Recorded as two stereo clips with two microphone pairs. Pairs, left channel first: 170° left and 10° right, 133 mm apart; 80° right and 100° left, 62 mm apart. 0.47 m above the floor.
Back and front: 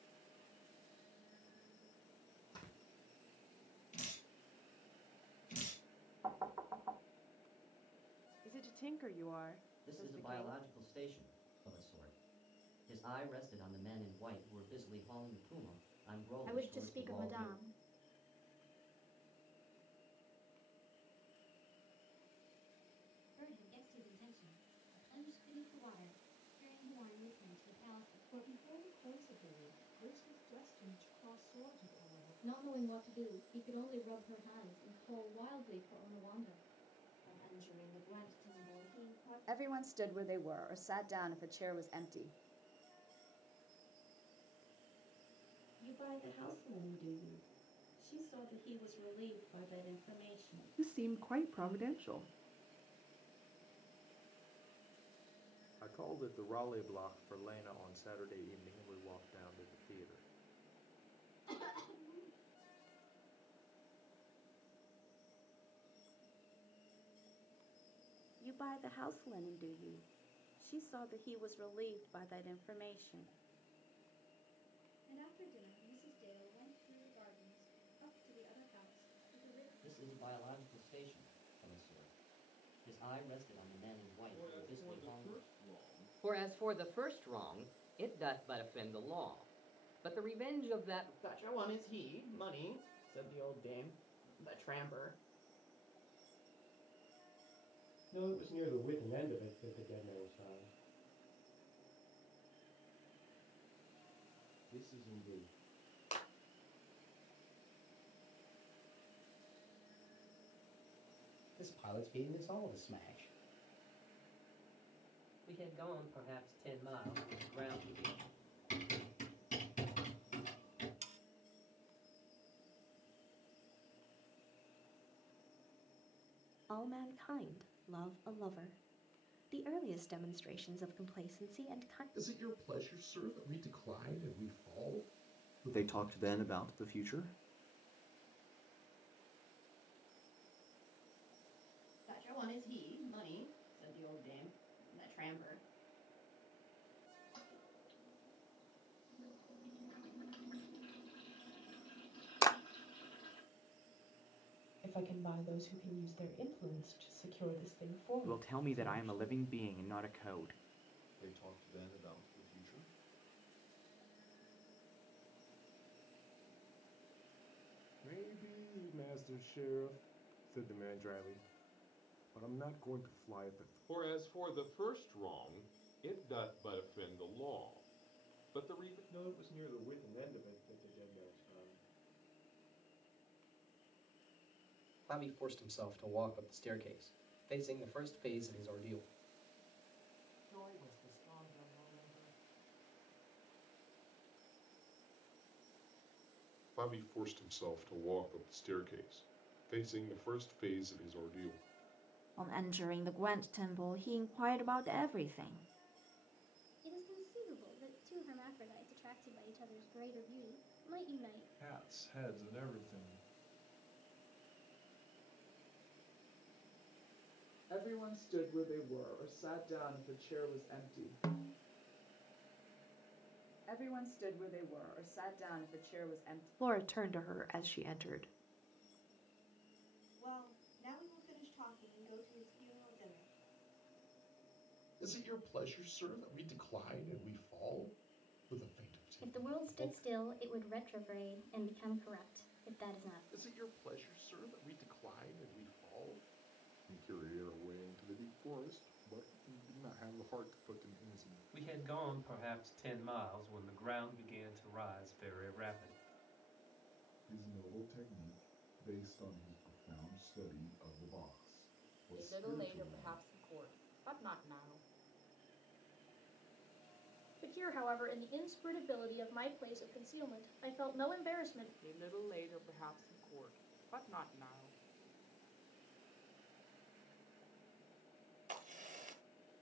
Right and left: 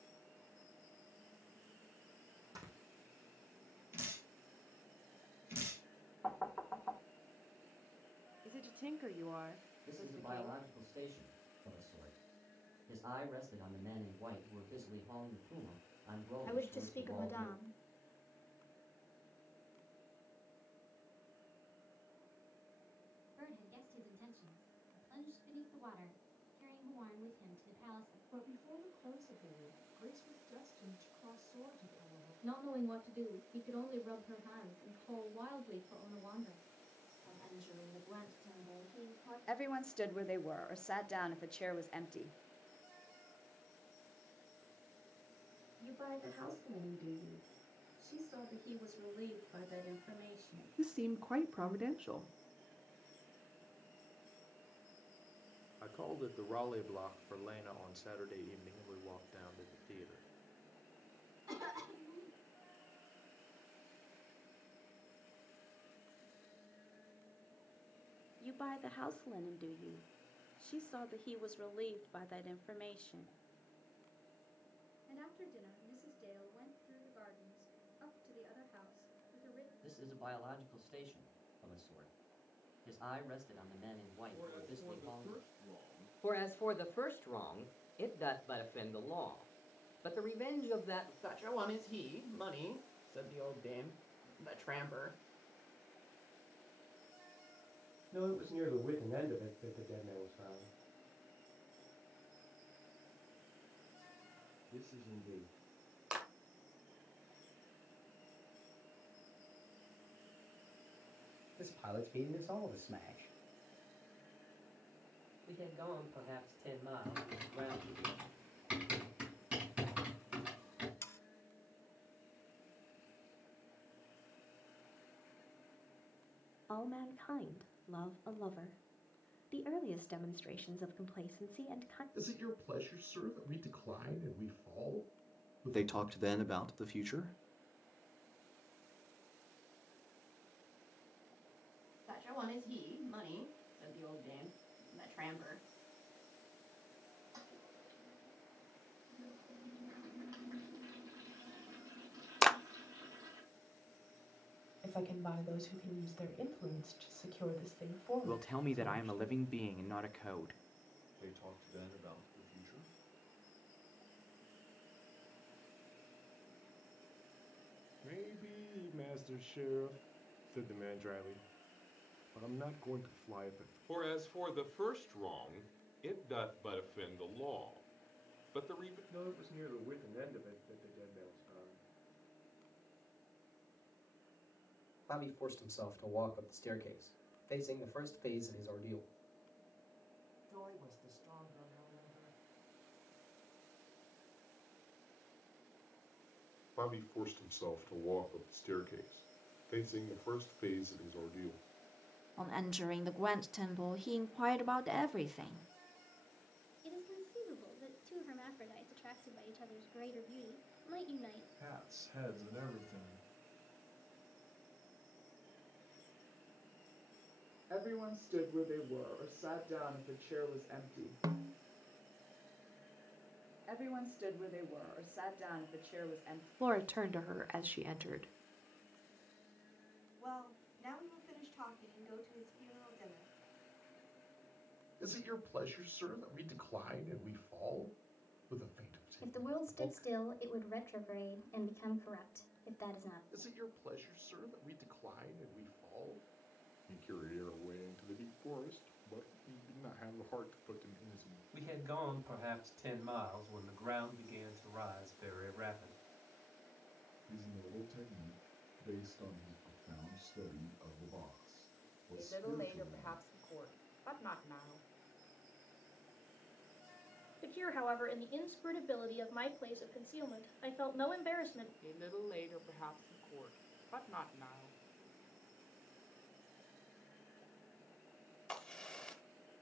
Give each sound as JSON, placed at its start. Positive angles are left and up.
{"t": 2.5, "sound": "snoring", "azimuth_deg": 110, "distance_m": 3.5}
{"t": 3.9, "sound": "dripping", "azimuth_deg": 150, "distance_m": 4.5}
{"t": 6.2, "sound": "knocking", "azimuth_deg": -30, "distance_m": 0.9}
{"t": 8.4, "sound": "a woman speaking", "azimuth_deg": 100, "distance_m": 0.7}
{"t": 9.9, "sound": "a man speaking", "azimuth_deg": 75, "distance_m": 3.5}
{"t": 16.5, "sound": "a woman speaking", "azimuth_deg": -75, "distance_m": 1.5}
{"t": 23.4, "sound": "a woman speaking", "azimuth_deg": 150, "distance_m": 5.0}
{"t": 28.3, "sound": "a woman speaking", "azimuth_deg": 130, "distance_m": 4.5}
{"t": 32.4, "sound": "a woman speaking", "azimuth_deg": 160, "distance_m": 5.0}
{"t": 37.2, "sound": "a woman speaking", "azimuth_deg": 170, "distance_m": 5.5}
{"t": 39.5, "sound": "a woman speaking", "azimuth_deg": -20, "distance_m": 0.7}
{"t": 45.8, "sound": "a woman speaking", "azimuth_deg": 135, "distance_m": 6.5}
{"t": 50.8, "sound": "a woman speaking", "azimuth_deg": 50, "distance_m": 0.7}
{"t": 55.8, "sound": "a man speaking", "azimuth_deg": -155, "distance_m": 0.8}
{"t": 61.5, "sound": "a cough", "azimuth_deg": 120, "distance_m": 6.0}
{"t": 68.4, "sound": "a woman speaking", "azimuth_deg": -130, "distance_m": 0.8}
{"t": 75.1, "sound": "a woman speaking", "azimuth_deg": 175, "distance_m": 5.0}
{"t": 79.8, "sound": "a man speaking", "azimuth_deg": -175, "distance_m": 3.0}
{"t": 84.3, "sound": "a man speaking", "azimuth_deg": 125, "distance_m": 6.5}
{"t": 86.2, "sound": "a man speaking", "azimuth_deg": -80, "distance_m": 1.2}
{"t": 91.2, "sound": "a man speaking", "azimuth_deg": -165, "distance_m": 1.3}
{"t": 98.1, "sound": "a man speaking", "azimuth_deg": 160, "distance_m": 2.5}
{"t": 104.7, "sound": "a man speaking", "azimuth_deg": 145, "distance_m": 6.5}
{"t": 106.1, "sound": "a clap", "azimuth_deg": 175, "distance_m": 2.0}
{"t": 111.6, "sound": "a man speaking", "azimuth_deg": 150, "distance_m": 3.5}
{"t": 115.5, "sound": "a man speaking", "azimuth_deg": 75, "distance_m": 3.5}
{"t": 117.0, "sound": "typing on a keyboard", "azimuth_deg": 170, "distance_m": 6.0}
{"t": 121.0, "sound": "sawing", "azimuth_deg": -40, "distance_m": 0.6}
{"t": 126.7, "sound": "a woman speaking", "azimuth_deg": -100, "distance_m": 1.0}
{"t": 132.1, "sound": "a man speaking", "azimuth_deg": 55, "distance_m": 3.5}
{"t": 135.7, "sound": "a man speaking", "azimuth_deg": -160, "distance_m": 0.7}
{"t": 142.1, "sound": "a man speaking", "azimuth_deg": 170, "distance_m": 5.0}
{"t": 147.3, "sound": "a toilet flushing", "azimuth_deg": 120, "distance_m": 4.0}
{"t": 152.4, "sound": "a clap", "azimuth_deg": -155, "distance_m": 0.6}
{"t": 154.8, "sound": "a woman speaking", "azimuth_deg": -160, "distance_m": 3.5}
{"t": 158.2, "sound": "a man speaking", "azimuth_deg": -135, "distance_m": 0.7}
{"t": 161.2, "sound": "a man speaking", "azimuth_deg": 115, "distance_m": 2.0}
{"t": 168.0, "sound": "a man speaking", "azimuth_deg": 160, "distance_m": 0.8}
{"t": 173.9, "sound": "a man speaking", "azimuth_deg": -160, "distance_m": 1.3}
{"t": 179.1, "sound": "a man speaking", "azimuth_deg": 130, "distance_m": 6.5}
{"t": 185.1, "sound": "a man speaking", "azimuth_deg": -105, "distance_m": 2.0}
{"t": 190.5, "sound": "a woman speaking", "azimuth_deg": 95, "distance_m": 3.5}
{"t": 196.8, "sound": "a man speaking", "azimuth_deg": -100, "distance_m": 1.6}
{"t": 202.4, "sound": "a woman speaking", "azimuth_deg": 30, "distance_m": 0.7}
{"t": 206.8, "sound": "a woman speaking", "azimuth_deg": -25, "distance_m": 1.1}
{"t": 211.6, "sound": "a man speaking", "azimuth_deg": 80, "distance_m": 2.0}
{"t": 217.7, "sound": "a woman speaking", "azimuth_deg": 140, "distance_m": 1.6}
{"t": 221.2, "sound": "a snare drum", "azimuth_deg": 105, "distance_m": 0.5}
{"t": 223.7, "sound": "a woman speaking", "azimuth_deg": 120, "distance_m": 1.3}
{"t": 226.6, "sound": "a woman speaking", "azimuth_deg": 110, "distance_m": 0.8}
{"t": 230.2, "sound": "a woman speaking", "azimuth_deg": -165, "distance_m": 4.0}
{"t": 235.0, "sound": "a man speaking", "azimuth_deg": 150, "distance_m": 2.0}
{"t": 239.2, "sound": "a woman speaking", "azimuth_deg": -115, "distance_m": 2.0}
{"t": 243.3, "sound": "a man speaking", "azimuth_deg": 100, "distance_m": 1.3}
{"t": 246.9, "sound": "a man speaking", "azimuth_deg": -45, "distance_m": 1.2}
{"t": 251.5, "sound": "a man speaking", "azimuth_deg": 80, "distance_m": 2.5}
{"t": 257.3, "sound": "a man speaking", "azimuth_deg": 100, "distance_m": 3.5}
{"t": 262.1, "sound": "a woman speaking", "azimuth_deg": -55, "distance_m": 1.6}
{"t": 267.4, "sound": "a woman speaking", "azimuth_deg": -130, "distance_m": 1.8}
{"t": 271.8, "sound": "a woman speaking", "azimuth_deg": -130, "distance_m": 1.3}
{"t": 278.5, "sound": "a crack", "azimuth_deg": 0, "distance_m": 1.2}